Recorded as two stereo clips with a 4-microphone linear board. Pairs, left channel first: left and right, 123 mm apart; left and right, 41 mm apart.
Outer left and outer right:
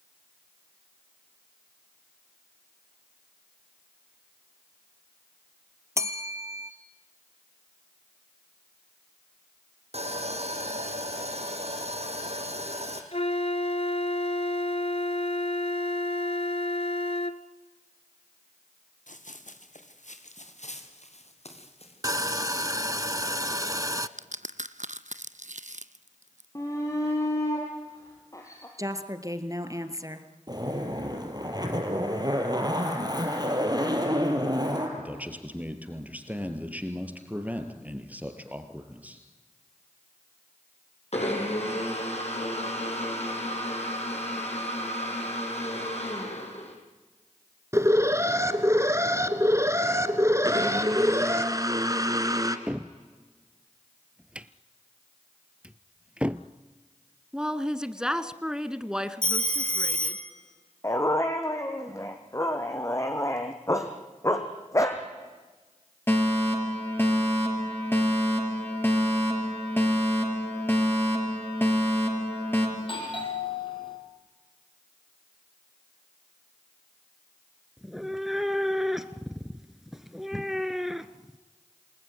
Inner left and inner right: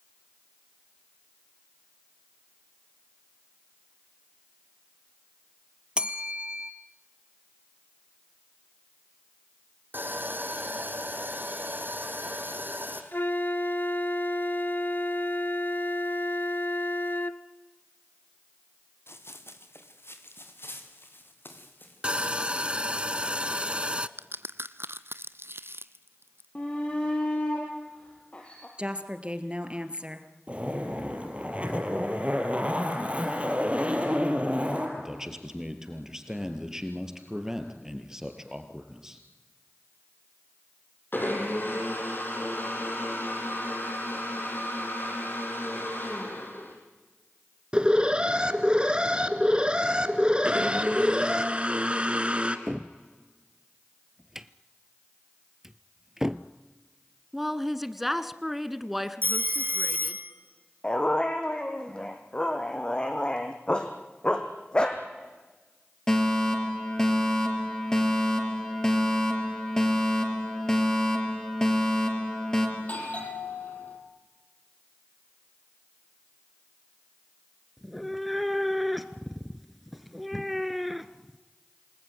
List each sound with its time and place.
6.0 s a bell: 25° right (ahead or behind), 1.3 m
9.9 s sawing: 55° right (ahead or behind), 3 m
13.1 s a flute: 55° left (ahead or behind), 0.9 m
19.1 s running footsteps: 85° left, 3 m; by 23.0 s 50° left (ahead or behind), 7 m
22.0 s sawing: 30° right (ahead or behind), 0.7 m
24.2 s a crack: 85° right, 0.8 m
26.6 s a shout: 25° left (ahead or behind), 3 m
28.8 s a woman speaking: 25° right (ahead or behind), 2.5 m
30.5 s a zipper: 30° right (ahead or behind), 4 m
35.0 s a man speaking: 10° right (ahead or behind), 3.5 m
41.1 s a blender: 60° left (ahead or behind), 5.5 m
47.7 s an alarm: 20° right (ahead or behind), 1.2 m
50.5 s a blender: 30° right (ahead or behind), 1.4 m
52.7 s a cupboard door: 10° right (ahead or behind), 0.8 m
57.3 s a woman speaking: 5° right (ahead or behind), 1.2 m
59.2 s a phone ringing: 60° right (ahead or behind), 1.5 m
60.8 s a dog barking: 25° left (ahead or behind), 3 m
66.1 s a fire alarm: 15° left (ahead or behind), 5 m
72.8 s a doorbell: 40° left (ahead or behind), 5.5 m
77.8 s a cat meowing: centre (ahead or behind), 1.1 m